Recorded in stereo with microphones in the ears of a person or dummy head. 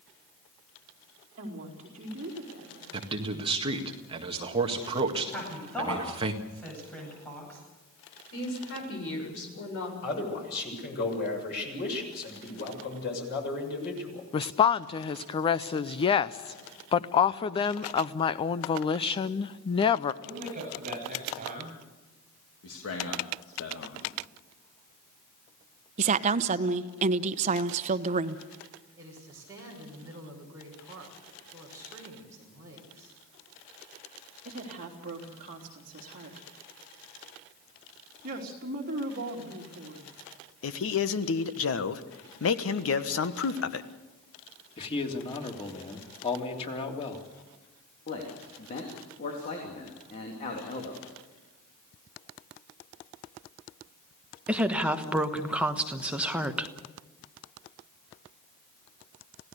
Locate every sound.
1.4 s a woman speaking: 40° right (ahead or behind), 4.5 m
2.9 s a man speaking: 30° right (ahead or behind), 1.8 m
5.3 s a woman speaking: 10° left (ahead or behind), 9 m
8.3 s a woman speaking: 85° left, 7 m
10.0 s a man speaking: 60° left (ahead or behind), 7 m
14.3 s a woman speaking: 30° left (ahead or behind), 0.7 m
20.2 s a man speaking: 45° right (ahead or behind), 9.5 m
22.6 s a man speaking: 85° left, 3 m
26.0 s a woman speaking: 40° right (ahead or behind), 0.9 m
29.0 s a woman speaking: 15° right (ahead or behind), 5.5 m
34.5 s a woman speaking: 40° right (ahead or behind), 3 m
38.2 s a man speaking: 50° right (ahead or behind), 3 m
40.6 s a man speaking: 85° left, 1.3 m
44.8 s a man speaking: 30° left (ahead or behind), 3 m
48.1 s a man speaking: 40° left (ahead or behind), 3 m
54.5 s a woman speaking: 5° right (ahead or behind), 1.2 m